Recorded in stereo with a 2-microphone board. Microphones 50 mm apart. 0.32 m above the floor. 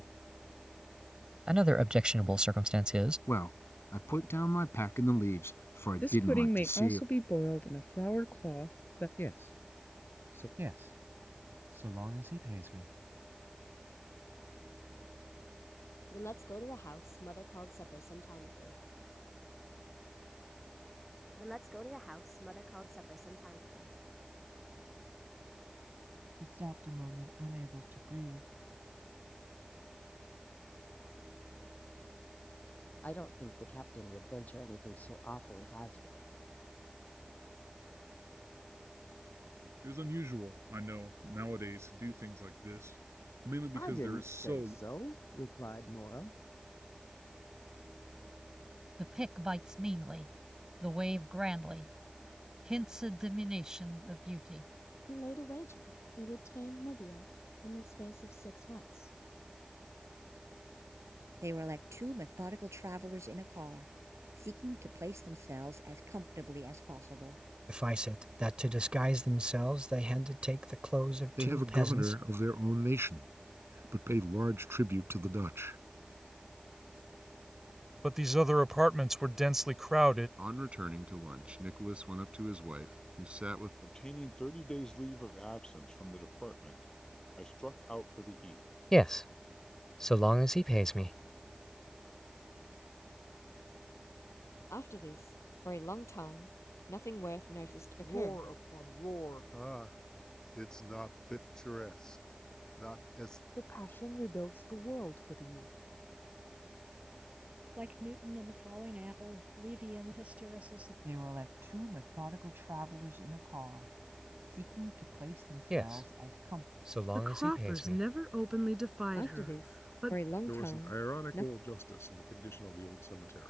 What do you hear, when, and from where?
1.5 s a man speaking: 20° right (ahead or behind)
3.3 s a man speaking: 60° left (ahead or behind)
6.0 s a woman speaking: 35° left (ahead or behind)
9.2 s a man speaking: 50° left (ahead or behind)
10.6 s a man speaking: 50° right (ahead or behind)
16.1 s a woman speaking: 70° left (ahead or behind)
21.4 s a woman speaking: centre (ahead or behind)
26.4 s a woman speaking: 45° right (ahead or behind)
33.0 s a woman speaking: 35° left (ahead or behind)
39.8 s a man speaking: 65° right (ahead or behind)
43.8 s a woman speaking: 65° left (ahead or behind)
49.0 s a man speaking: 15° right (ahead or behind)
55.1 s a woman speaking: 65° left (ahead or behind)
61.4 s a woman speaking: 75° right (ahead or behind)
67.7 s a man speaking: 20° right (ahead or behind)
71.4 s a man speaking: 60° right (ahead or behind)
78.0 s a man speaking: 5° right (ahead or behind)
80.4 s a man speaking: 25° right (ahead or behind)
83.8 s a man speaking: 15° left (ahead or behind)
88.9 s a man speaking: 10° left (ahead or behind)
94.7 s a woman speaking: 75° left (ahead or behind)
98.0 s a woman speaking: 75° left (ahead or behind)
99.5 s a man speaking: 15° left (ahead or behind)
103.6 s a woman speaking: 45° left (ahead or behind)
107.8 s a woman speaking: 30° right (ahead or behind)
111.0 s a woman speaking: 55° right (ahead or behind)
115.7 s a man speaking: 15° right (ahead or behind)
117.2 s a woman speaking: 10° right (ahead or behind)
119.2 s a woman speaking: 55° left (ahead or behind)
120.5 s a man speaking: 65° left (ahead or behind)